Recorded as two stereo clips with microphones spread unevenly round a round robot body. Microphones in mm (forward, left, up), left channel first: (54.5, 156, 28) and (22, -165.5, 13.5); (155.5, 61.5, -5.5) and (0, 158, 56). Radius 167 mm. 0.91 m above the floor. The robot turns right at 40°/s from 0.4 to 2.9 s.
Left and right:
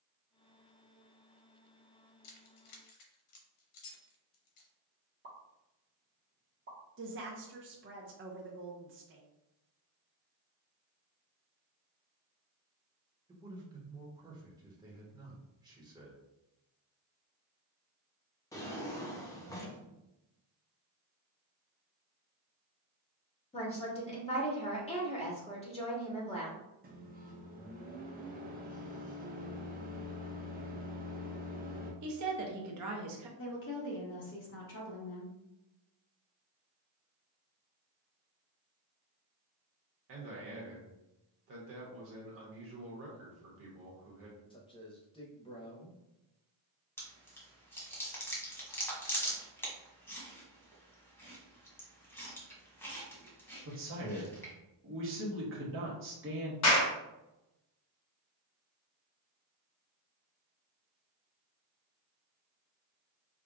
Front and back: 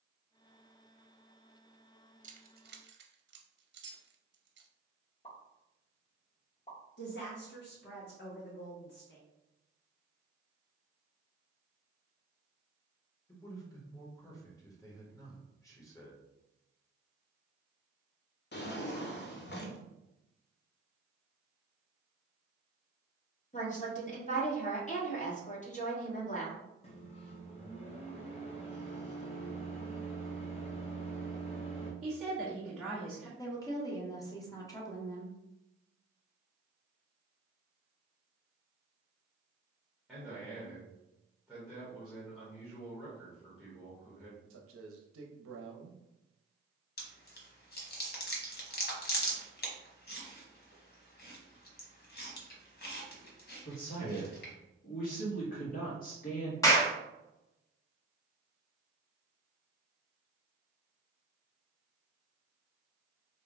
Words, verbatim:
Disaster spreads over the Golden State. "It would have been more perfect if they had not," she said. Clarence Licton invited her and her escort to join him and Blam. He said that he could dry his car. They will kill thee and thou cease not troubling them. And I added that that was an unusual record for people who had, such as Dick Brown, But sire, we simply could not stand.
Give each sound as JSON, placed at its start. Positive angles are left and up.
{"t": 2.2, "sound": "keys jangling", "azimuth_deg": 85, "distance_m": 0.7}
{"t": 5.2, "sound": "a pop", "azimuth_deg": -60, "distance_m": 1.1}
{"t": 7.0, "sound": "a woman speaking", "azimuth_deg": -45, "distance_m": 0.8}
{"t": 13.3, "sound": "a man speaking", "azimuth_deg": -30, "distance_m": 1.1}
{"t": 18.5, "sound": "a drawer", "azimuth_deg": 5, "distance_m": 0.7}
{"t": 23.5, "sound": "a woman speaking", "azimuth_deg": 10, "distance_m": 1.6}
{"t": 26.8, "sound": "a microwave", "azimuth_deg": -40, "distance_m": 0.9}
{"t": 32.0, "sound": "a woman speaking", "azimuth_deg": -105, "distance_m": 0.9}
{"t": 33.4, "sound": "a woman speaking", "azimuth_deg": 30, "distance_m": 1.5}
{"t": 40.1, "sound": "a man speaking", "azimuth_deg": -100, "distance_m": 1.1}
{"t": 44.5, "sound": "a man speaking", "azimuth_deg": 160, "distance_m": 0.7}
{"t": 47.0, "sound": "chewing", "azimuth_deg": 5, "distance_m": 1.1}
{"t": 53.6, "sound": "a man speaking", "azimuth_deg": -50, "distance_m": 1.1}
{"t": 56.6, "sound": "a clap", "azimuth_deg": 40, "distance_m": 1.3}